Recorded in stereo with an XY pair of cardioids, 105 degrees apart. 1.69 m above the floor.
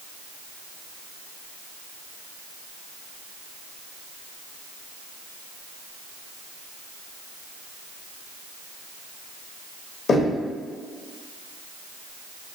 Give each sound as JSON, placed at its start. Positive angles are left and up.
{"t": 10.1, "sound": "knocking", "azimuth_deg": 50, "distance_m": 0.9}